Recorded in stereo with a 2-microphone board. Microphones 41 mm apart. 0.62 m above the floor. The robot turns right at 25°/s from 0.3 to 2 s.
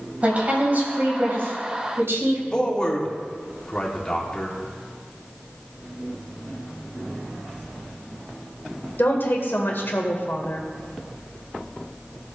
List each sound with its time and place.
0.2 s a woman speaking: 35° right (ahead or behind), 3.5 m; by 2.4 s 75° right (ahead or behind), 3.5 m
2.5 s a man speaking: 20° left (ahead or behind), 1.8 m
9.0 s a woman speaking: 60° left (ahead or behind), 1.8 m